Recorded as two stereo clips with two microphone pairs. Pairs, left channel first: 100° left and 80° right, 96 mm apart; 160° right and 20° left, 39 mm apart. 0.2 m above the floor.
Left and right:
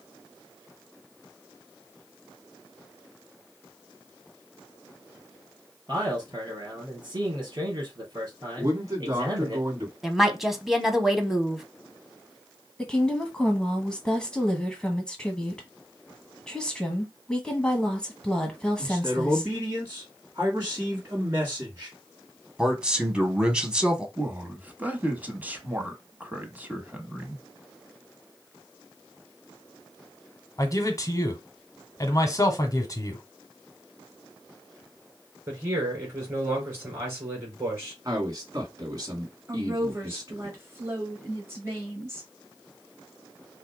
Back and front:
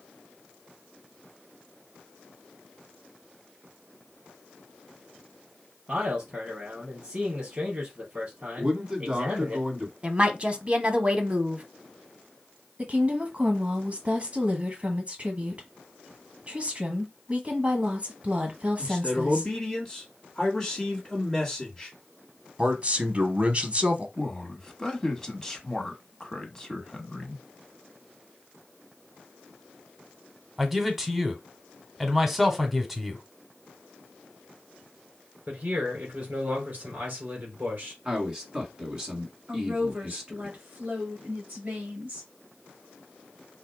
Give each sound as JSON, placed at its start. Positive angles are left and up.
{"t": 5.9, "sound": "a man speaking", "azimuth_deg": -35, "distance_m": 3.5}
{"t": 8.6, "sound": "a man speaking", "azimuth_deg": -40, "distance_m": 2.0}
{"t": 10.0, "sound": "a woman speaking", "azimuth_deg": 5, "distance_m": 1.0}
{"t": 12.8, "sound": "a woman speaking", "azimuth_deg": 25, "distance_m": 1.3}
{"t": 18.8, "sound": "a man speaking", "azimuth_deg": -70, "distance_m": 1.8}
{"t": 22.6, "sound": "a man speaking", "azimuth_deg": -10, "distance_m": 1.1}
{"t": 24.2, "sound": "a man speaking", "azimuth_deg": -110, "distance_m": 1.2}
{"t": 30.6, "sound": "a man speaking", "azimuth_deg": 105, "distance_m": 1.1}
{"t": 35.5, "sound": "a man speaking", "azimuth_deg": -20, "distance_m": 4.0}
{"t": 38.0, "sound": "a man speaking", "azimuth_deg": -40, "distance_m": 1.7}
{"t": 39.5, "sound": "a woman speaking", "azimuth_deg": -15, "distance_m": 3.0}